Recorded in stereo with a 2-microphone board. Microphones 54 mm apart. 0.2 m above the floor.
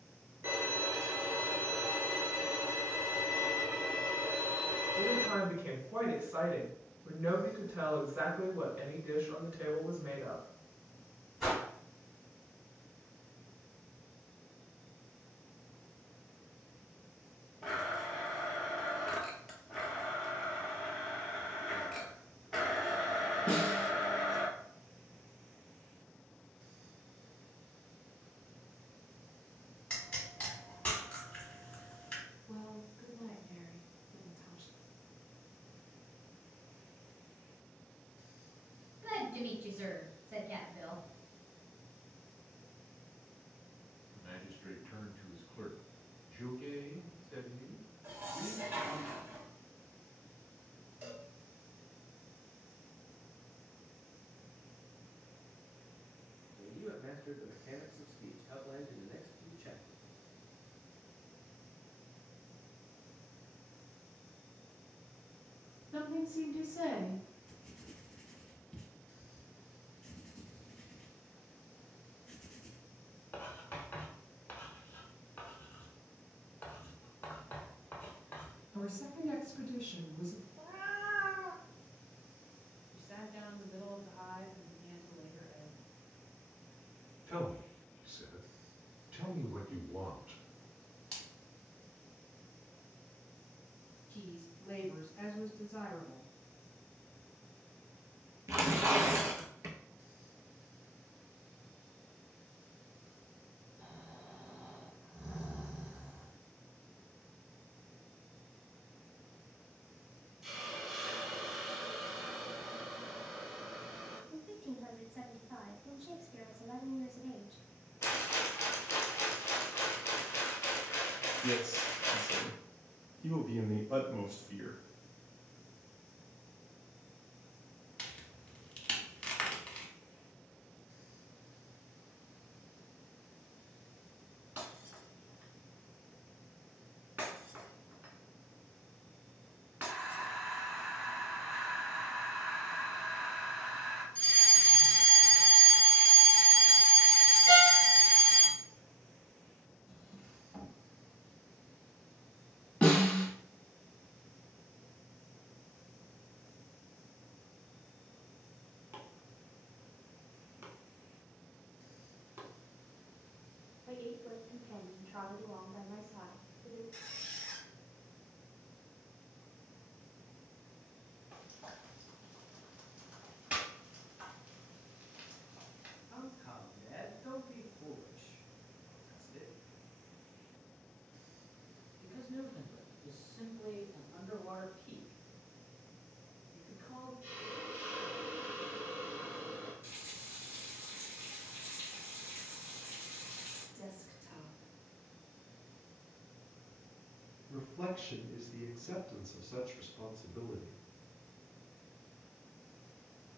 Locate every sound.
0.4 s a violin: 65° right (ahead or behind), 0.9 m
5.0 s a woman speaking: 35° right (ahead or behind), 1.8 m
11.4 s a whoosh: 5° left (ahead or behind), 1.4 m
17.6 s a blender: 5° left (ahead or behind), 0.7 m
23.5 s a snare drum: 20° left (ahead or behind), 1.7 m
29.9 s a pop: 20° left (ahead or behind), 0.8 m
32.5 s a woman speaking: 5° left (ahead or behind), 1.7 m
39.0 s a woman speaking: 45° right (ahead or behind), 1.9 m
44.1 s a man speaking: centre (ahead or behind), 1.0 m
48.0 s dishes clattering: 40° right (ahead or behind), 1.3 m
51.0 s a cowbell: 35° right (ahead or behind), 0.6 m
56.6 s a man speaking: 20° right (ahead or behind), 1.3 m
65.9 s a woman speaking: 35° right (ahead or behind), 1.8 m
67.5 s writing: 15° left (ahead or behind), 0.6 m
73.3 s writing: 40° left (ahead or behind), 0.7 m
78.7 s a woman speaking: 10° left (ahead or behind), 1.7 m
80.6 s a cat meowing: 85° right, 1.1 m
82.9 s a woman speaking: 15° right (ahead or behind), 1.2 m
87.3 s a man speaking: 30° right (ahead or behind), 1.7 m
91.1 s a splash: 20° left (ahead or behind), 0.9 m
94.1 s a woman speaking: 25° left (ahead or behind), 1.1 m
98.5 s tearing paper: 75° right (ahead or behind), 0.7 m
103.8 s snoring: 20° right (ahead or behind), 0.8 m
110.4 s a hiss: 5° right (ahead or behind), 0.5 m
114.3 s a woman speaking: 5° right (ahead or behind), 1.1 m
118.0 s a rattle: 55° left (ahead or behind), 0.6 m
121.4 s a man speaking: 15° right (ahead or behind), 1.0 m
128.0 s a crack: 20° left (ahead or behind), 0.6 m
134.6 s breaking glass: 45° right (ahead or behind), 1.3 m
139.8 s breathing: 5° right (ahead or behind), 0.6 m
144.2 s a fire alarm: 20° left (ahead or behind), 2.0 m
147.5 s a violin: 65° left (ahead or behind), 0.7 m
149.9 s a drawer: 5° right (ahead or behind), 0.9 m
152.8 s a snare drum: 25° left (ahead or behind), 1.2 m
158.9 s chopping: 55° right (ahead or behind), 0.6 m
163.9 s a woman speaking: 45° right (ahead or behind), 1.5 m
166.9 s a squeak: 20° left (ahead or behind), 1.1 m
171.3 s frying: 25° right (ahead or behind), 1.1 m
176.1 s a man speaking: 10° left (ahead or behind), 1.1 m
182.0 s a man speaking: 10° left (ahead or behind), 1.5 m
187.2 s a hiss: 30° right (ahead or behind), 1.5 m
189.8 s a running tap: 45° right (ahead or behind), 1.5 m
193.7 s a woman speaking: 35° right (ahead or behind), 1.3 m
197.5 s a man speaking: 10° left (ahead or behind), 1.6 m